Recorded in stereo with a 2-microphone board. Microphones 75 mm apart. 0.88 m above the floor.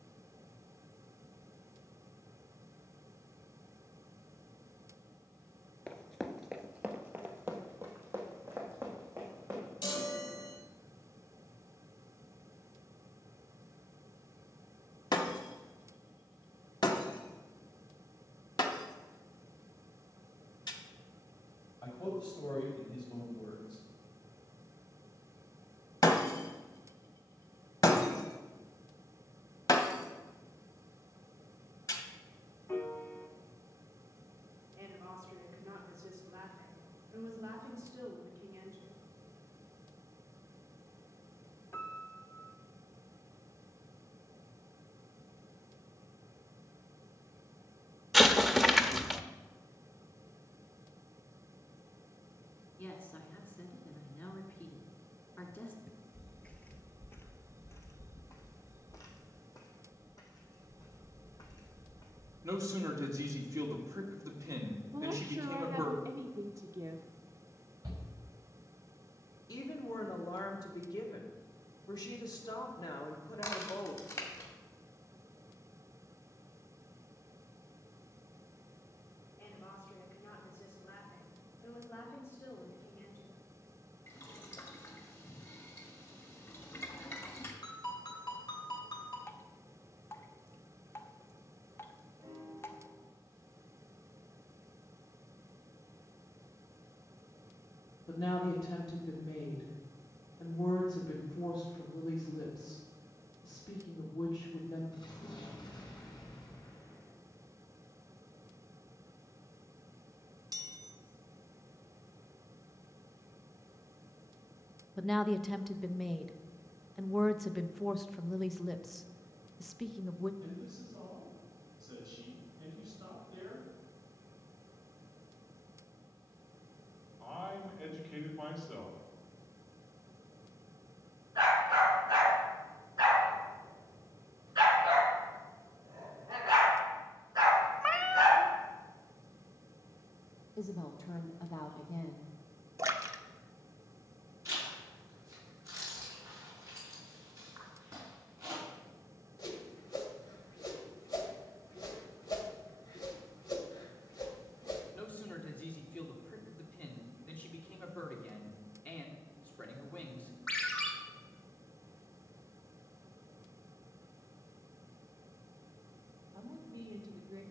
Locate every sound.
5.9 s running footsteps: 15° left (ahead or behind), 0.9 m; by 9.7 s 30° right (ahead or behind), 4 m
9.8 s a chime: 80° left, 1.8 m
15.1 s breaking glass: 75° left (ahead or behind), 1.0 m
21.8 s a man speaking: 80° left, 4.5 m
26.0 s breaking glass: 55° left (ahead or behind), 1.3 m
32.7 s a piano: 30° left (ahead or behind), 0.8 m
34.8 s a woman speaking: 40° right (ahead or behind), 2.5 m
41.7 s a piano: 35° left (ahead or behind), 1.5 m
48.1 s an explosion: centre (ahead or behind), 0.7 m
52.8 s a woman speaking: 30° left (ahead or behind), 1.6 m
55.9 s footsteps: centre (ahead or behind), 0.9 m; by 62.3 s 65° left (ahead or behind), 3.5 m
62.4 s a man speaking: 45° right (ahead or behind), 1.6 m
64.9 s a woman speaking: 45° right (ahead or behind), 0.7 m
67.8 s a shout: 55° right (ahead or behind), 5 m
69.5 s a woman speaking: 60° left (ahead or behind), 1.8 m
73.4 s a crack: 45° left (ahead or behind), 2 m
79.4 s a woman speaking: 35° left (ahead or behind), 2.0 m
84.1 s boiling: 40° left (ahead or behind), 1.7 m
87.6 s a ringtone: 70° left (ahead or behind), 2.5 m
89.3 s dripping: 35° left (ahead or behind), 0.8 m
92.2 s a piano: 55° right (ahead or behind), 4 m
98.1 s a woman speaking: 80° left, 1.9 m
104.9 s an explosion: 85° left, 3.5 m
110.5 s a chime: 60° right (ahead or behind), 0.8 m
115.0 s a woman speaking: centre (ahead or behind), 0.6 m
120.4 s a man speaking: 60° right (ahead or behind), 5.5 m
127.2 s a man speaking: centre (ahead or behind), 3 m
131.3 s a dog barking: 65° right (ahead or behind), 5.5 m
137.8 s a cat meowing: 15° left (ahead or behind), 0.9 m
140.6 s a woman speaking: 45° left (ahead or behind), 0.6 m
142.8 s a splash: 45° right (ahead or behind), 0.6 m
144.4 s a zipper: 40° right (ahead or behind), 4.5 m
149.4 s a whoosh: 65° left (ahead or behind), 1.6 m
154.9 s a man speaking: 20° left (ahead or behind), 1.8 m
160.5 s a ringtone: 10° left (ahead or behind), 1.6 m
166.3 s a woman speaking: 60° right (ahead or behind), 1.5 m